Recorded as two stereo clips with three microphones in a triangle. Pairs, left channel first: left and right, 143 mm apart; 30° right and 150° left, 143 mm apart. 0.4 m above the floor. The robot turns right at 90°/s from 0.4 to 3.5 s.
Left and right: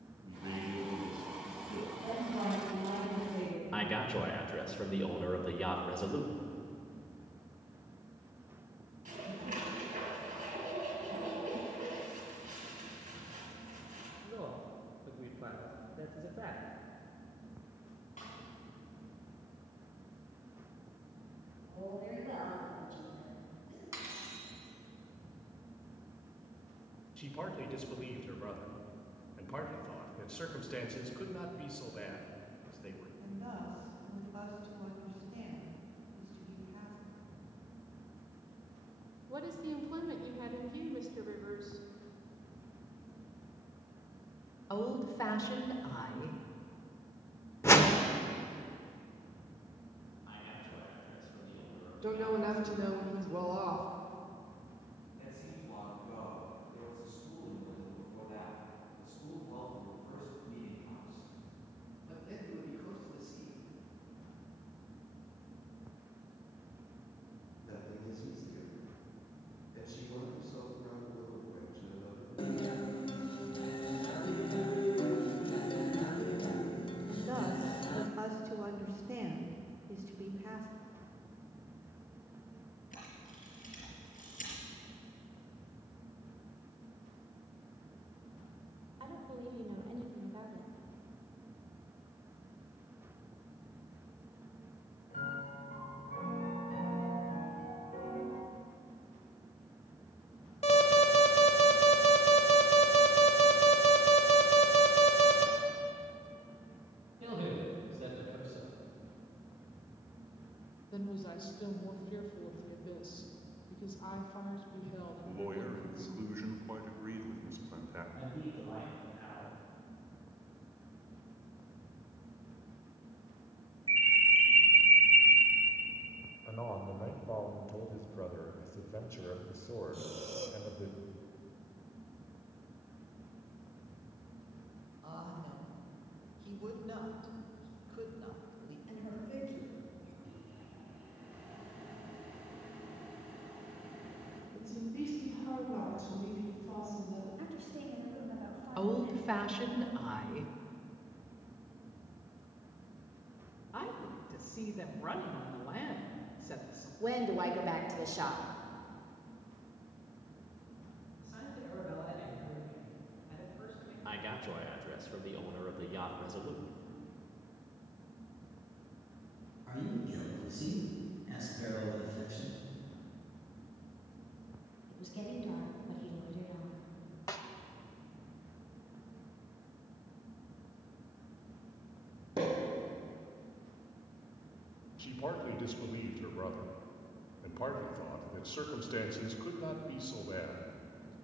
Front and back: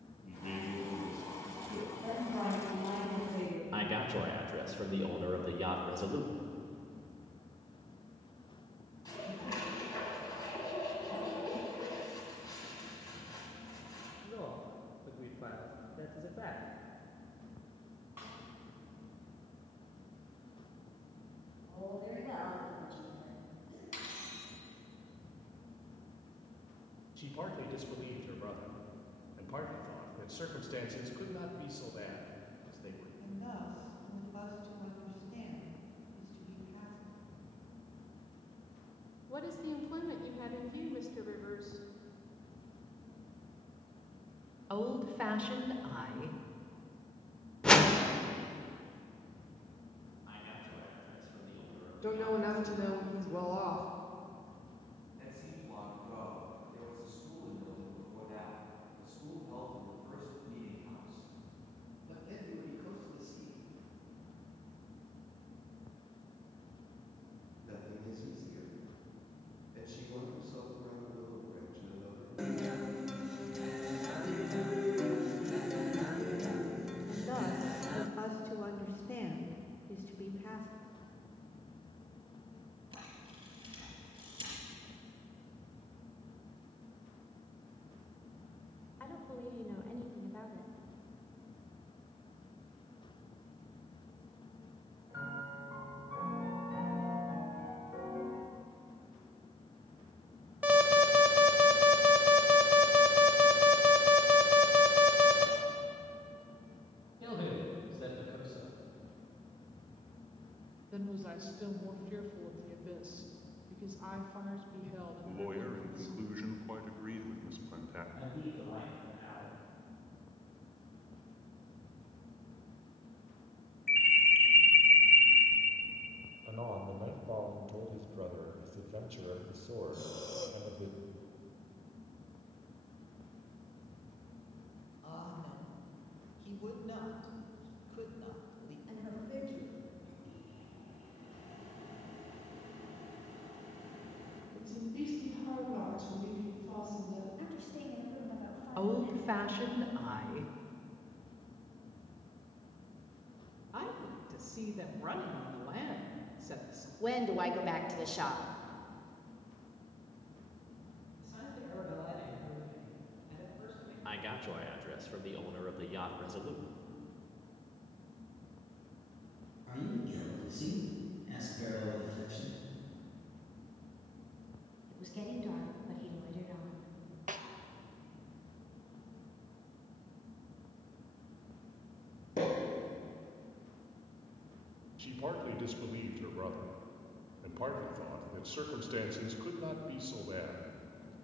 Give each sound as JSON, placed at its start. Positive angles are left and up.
{"t": 0.2, "sound": "a man speaking", "azimuth_deg": -35, "distance_m": 3.0}
{"t": 2.0, "sound": "a woman speaking", "azimuth_deg": -155, "distance_m": 3.0}
{"t": 3.7, "sound": "a man speaking", "azimuth_deg": 165, "distance_m": 0.8}
{"t": 9.1, "sound": "dishes clattering", "azimuth_deg": -90, "distance_m": 2.0}
{"t": 14.2, "sound": "a man speaking", "azimuth_deg": -65, "distance_m": 0.9}
{"t": 18.2, "sound": "a snare drum", "azimuth_deg": 75, "distance_m": 3.5}
{"t": 21.7, "sound": "a woman speaking", "azimuth_deg": -80, "distance_m": 3.5}
{"t": 23.9, "sound": "cutlery clinking", "azimuth_deg": -20, "distance_m": 1.8}
{"t": 27.2, "sound": "a man speaking", "azimuth_deg": 10, "distance_m": 1.3}
{"t": 33.2, "sound": "a woman speaking", "azimuth_deg": -55, "distance_m": 2.5}
{"t": 39.3, "sound": "a woman speaking", "azimuth_deg": -65, "distance_m": 0.9}
{"t": 44.7, "sound": "a woman speaking", "azimuth_deg": 80, "distance_m": 0.9}
{"t": 47.6, "sound": "a whoosh", "azimuth_deg": 45, "distance_m": 0.8}
{"t": 50.3, "sound": "a man speaking", "azimuth_deg": 30, "distance_m": 3.5}
{"t": 52.0, "sound": "a woman speaking", "azimuth_deg": -70, "distance_m": 0.9}
{"t": 55.2, "sound": "a man speaking", "azimuth_deg": 55, "distance_m": 3.0}
{"t": 62.0, "sound": "a man speaking", "azimuth_deg": 5, "distance_m": 5.0}
{"t": 67.6, "sound": "a man speaking", "azimuth_deg": 30, "distance_m": 4.0}
{"t": 72.4, "sound": "a guitar", "azimuth_deg": 65, "distance_m": 0.6}
{"t": 77.1, "sound": "a woman speaking", "azimuth_deg": -70, "distance_m": 0.7}
{"t": 82.9, "sound": "a camera shutter", "azimuth_deg": 95, "distance_m": 4.0}
{"t": 89.0, "sound": "a woman speaking", "azimuth_deg": -100, "distance_m": 1.1}
{"t": 95.1, "sound": "a piano", "azimuth_deg": 85, "distance_m": 4.0}
{"t": 100.6, "sound": "an alarm", "azimuth_deg": 75, "distance_m": 1.0}
{"t": 107.2, "sound": "a man speaking", "azimuth_deg": -75, "distance_m": 2.5}
{"t": 110.9, "sound": "a woman speaking", "azimuth_deg": 75, "distance_m": 1.2}
{"t": 115.2, "sound": "a man speaking", "azimuth_deg": -140, "distance_m": 0.9}
{"t": 118.2, "sound": "a man speaking", "azimuth_deg": 15, "distance_m": 3.0}
{"t": 123.9, "sound": "an alarm", "azimuth_deg": -120, "distance_m": 2.5}
{"t": 126.5, "sound": "a man speaking", "azimuth_deg": 150, "distance_m": 1.2}
{"t": 129.9, "sound": "breathing", "azimuth_deg": -80, "distance_m": 0.7}
{"t": 135.0, "sound": "a woman speaking", "azimuth_deg": -45, "distance_m": 1.5}
{"t": 138.9, "sound": "a woman speaking", "azimuth_deg": 95, "distance_m": 3.0}
{"t": 140.2, "sound": "a microwave", "azimuth_deg": -10, "distance_m": 2.0}
{"t": 144.5, "sound": "a woman speaking", "azimuth_deg": 20, "distance_m": 4.0}
{"t": 147.4, "sound": "a woman speaking", "azimuth_deg": -55, "distance_m": 2.5}
{"t": 148.8, "sound": "a woman speaking", "azimuth_deg": -165, "distance_m": 0.8}
{"t": 153.7, "sound": "a woman speaking", "azimuth_deg": 135, "distance_m": 0.8}
{"t": 157.0, "sound": "a woman speaking", "azimuth_deg": -115, "distance_m": 1.0}
{"t": 161.2, "sound": "a man speaking", "azimuth_deg": 10, "distance_m": 4.5}
{"t": 164.1, "sound": "a man speaking", "azimuth_deg": -120, "distance_m": 0.8}
{"t": 169.7, "sound": "a man speaking", "azimuth_deg": -25, "distance_m": 3.5}
{"t": 174.9, "sound": "a woman speaking", "azimuth_deg": 50, "distance_m": 2.5}
{"t": 177.3, "sound": "a snare drum", "azimuth_deg": 150, "distance_m": 0.6}
{"t": 182.4, "sound": "a pop", "azimuth_deg": -35, "distance_m": 4.5}
{"t": 185.0, "sound": "a man speaking", "azimuth_deg": 125, "distance_m": 1.1}